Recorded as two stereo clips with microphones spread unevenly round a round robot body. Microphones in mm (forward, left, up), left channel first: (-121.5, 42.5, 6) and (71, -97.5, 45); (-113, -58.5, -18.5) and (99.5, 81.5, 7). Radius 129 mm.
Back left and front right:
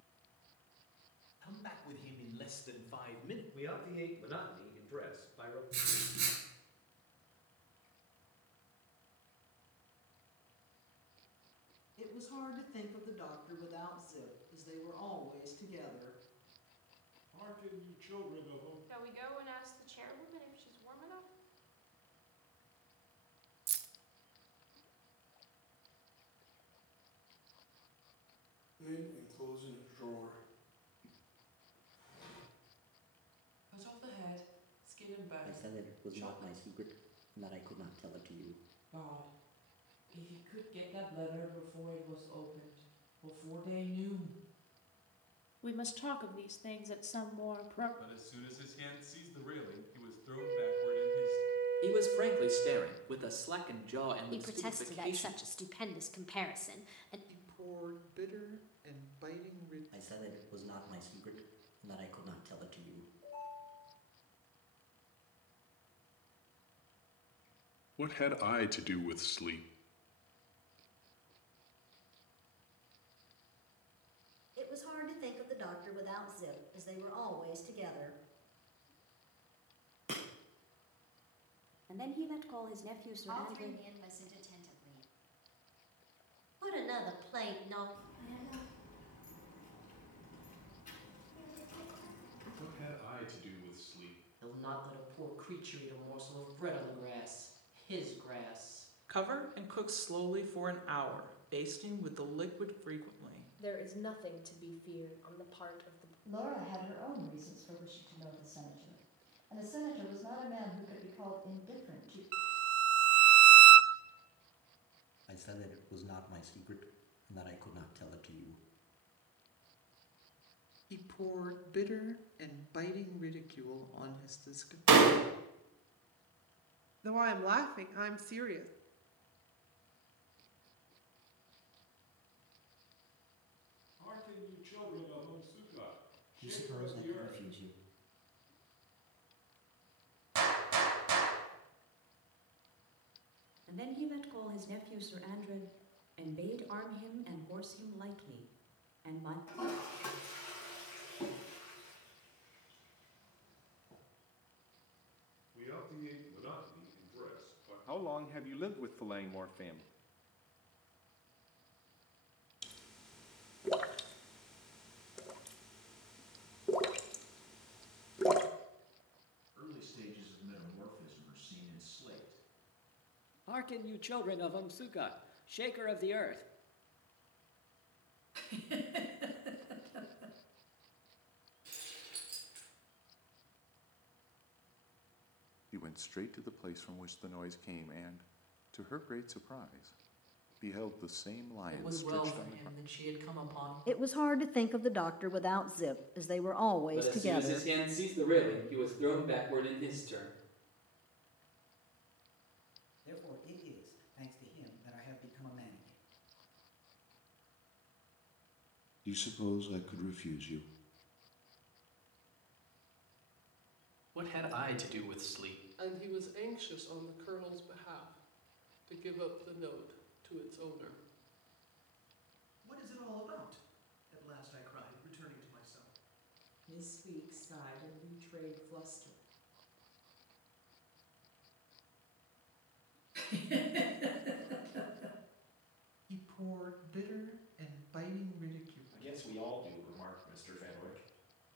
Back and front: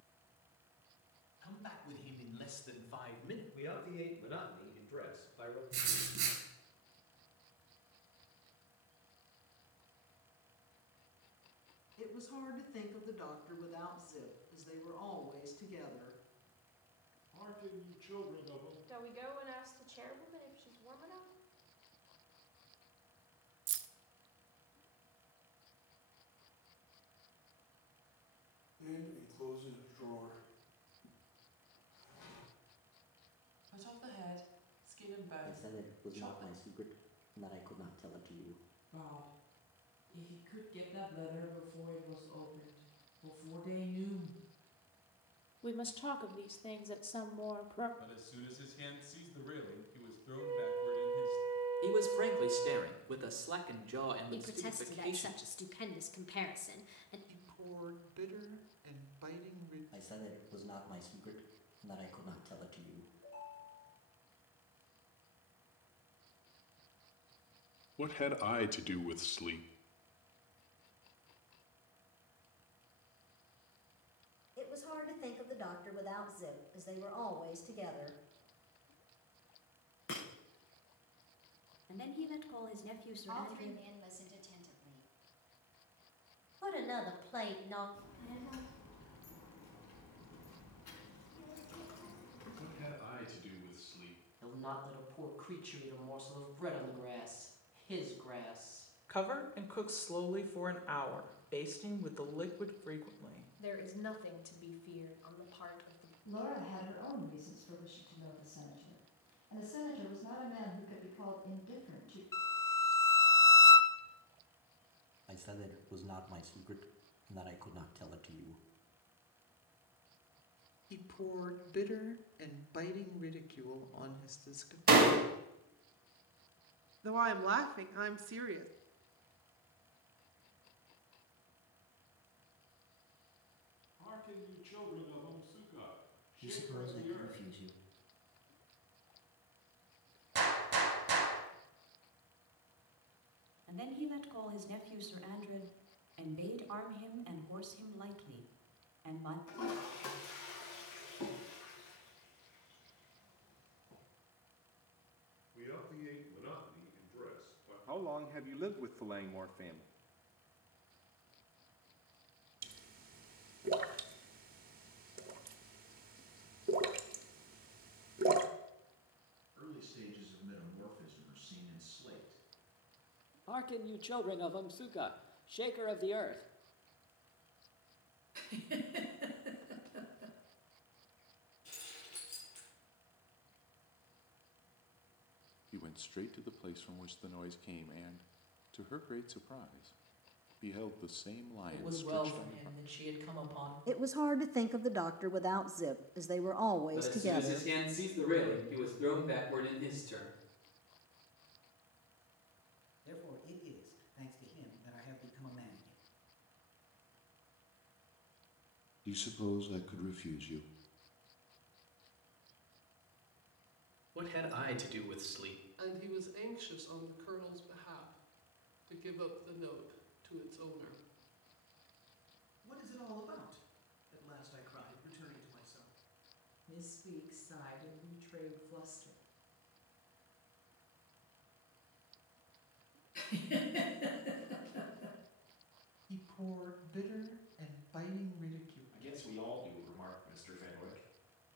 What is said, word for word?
Come back with him in less than five minutes. We obviate monotony in dress by repetition. It was hard to think of the doctor without Zip, as they were always together. Aren't you children of them? Shall we go and ask the chairwoman if she's warm enough? In and closing the drawer. Cut off the head, skin and bones. I said that it was not my secret, and that I could not tell it to you. Oh, if you could get that letter before it was opened, before they knew. We must talk of these things at some more appropriate. But as soon as his hand seized the railing, he was thrown backward in his... He was frankly staring, with a slackened jaw and with stupefaction. He protested at such a stupendous comparison, and he poured bitter and biting... I said that it was not my secret, and that I could not tell it to you. What had I to do with sleep? It was hard to think of the doctor without Zip, as they were always together. And then he let call his nephew Sir Andrew. Catherine Inn listened attentively. Put another plate, no. What had I to do with sleep? He'll not let a poor creature eat a morsel of bread on the grass. His grass. Cover and cook slowly for an hour, basting with the liquid frequently. There is nothing to be feared on the part of the... Laura had her own reasons for wishing to know the senator. And the senator was not a man who could be called indifferent to... I said that it was not my secret, and that I could not tell it to you. He poured bitter and biting ridicule on his discovery. Though I am laughing, I am serious. Hearken, you children of Homsuka. Do you suppose I can refuse you? And then he let call his nephew Sir Andred, and bade arm him and horse him lightly, and my... We obviate monotony in dress, but... How long have you lived with the Langmore family? Early stages of metamorphism are seen in slate. Hearken, you children of Umsuka, shaker of the earth. He went straight to the place from which the noise came and, to her great surprise, beheld the same lion it was stretched well on the ground. That she had come upon. It was hard to think of the doctor without Zip, as they were always but as together. As soon as his hand seized the railing, he was thrown backward in his turn. Therefore, it is, thanks to him, that I have become a man again. Do you suppose I could refuse you? What had I to do with sleep? And he was anxious on the colonel's behalf to give up the note to its owner. What is it all about? At last I cried, returning to myself. Miss Weeks sighed in betrayed fluster. He poured bitter and biting ridicule. I guess we all do, remarked Mister Fenwick.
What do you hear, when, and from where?
1.4 s a man speaking: 175° right, 4 m
3.5 s a man speaking: 125° right, 8.5 m
5.7 s writing: 5° right, 4 m
12.0 s a woman speaking: 155° right, 4 m
17.3 s a man speaking: 70° right, 5 m
18.9 s a woman speaking: 45° right, 2 m
23.7 s keys jangling: 5° left, 0.6 m
28.8 s a drawer: 145° right, 6 m
33.7 s a woman speaking: 5° right, 3.5 m
35.5 s a man speaking: 85° right, 1.1 m
38.9 s a woman speaking: 95° right, 3.5 m
45.6 s a woman speaking: 165° left, 1.3 m
48.0 s a man speaking: 175° left, 3.5 m
50.4 s a flute: 30° right, 0.8 m
51.8 s a man speaking: 5° right, 1.7 m
54.3 s a woman speaking: 140° right, 1.2 m
57.3 s a woman speaking: 15° left, 1.4 m
59.9 s a man speaking: 75° right, 3 m
63.2 s a ringtone: 105° right, 8 m
68.0 s a man speaking: 165° left, 0.9 m
74.6 s a woman speaking: 70° right, 3 m
80.1 s breaking glass: 100° right, 7.5 m
81.9 s a woman speaking: 115° right, 1.8 m
83.3 s a woman speaking: 35° right, 3.5 m
86.6 s a woman speaking: 65° right, 3 m
88.0 s a child speaking: 160° right, 5.5 m
92.6 s a man speaking: 90° right, 4 m
94.4 s a woman speaking: 60° right, 4.5 m
99.1 s a woman speaking: 70° right, 1.8 m
103.6 s a woman speaking: 150° right, 2.5 m
106.2 s a woman speaking: 115° right, 3 m
112.3 s a violin: 70° right, 0.5 m
115.3 s a man speaking: 115° left, 1.1 m
120.9 s a woman speaking: 170° left, 1.4 m
124.9 s a door slam: 25° right, 2 m
127.0 s a woman speaking: 10° left, 0.9 m
134.0 s a man speaking: straight behind, 4.5 m
136.4 s a man speaking: 100° right, 3.5 m
140.3 s a gunshot: 20° right, 3.5 m
143.7 s a woman speaking: 10° left, 1.9 m
149.5 s a toilet flushing: 135° right, 6 m
155.5 s a man speaking: 95° right, 8 m
157.9 s a man speaking: 110° left, 0.7 m
162.6 s a pop: 70° left, 0.9 m
169.6 s a man speaking: 10° right, 5.5 m
173.5 s a man speaking: 155° left, 0.9 m
178.3 s a giggle: 25° right, 2 m
181.7 s keys jangling: 85° right, 7 m
185.7 s a man speaking: 175° right, 0.7 m
191.7 s a woman speaking: 35° right, 3 m
193.9 s a woman speaking: 105° left, 0.6 m
196.9 s a man speaking: 95° right, 9.5 m
203.1 s a man speaking: 175° left, 3.5 m
209.1 s a man speaking: 170° left, 1.0 m
214.2 s a man speaking: 15° right, 2 m
215.8 s a woman speaking: straight ahead, 2.5 m
222.6 s a man speaking: 65° right, 5.5 m
226.7 s a woman speaking: 105° right, 6 m
233.2 s a giggle: 85° right, 6 m
236.1 s a woman speaking: 70° right, 3.5 m
238.9 s a man speaking: 150° right, 4 m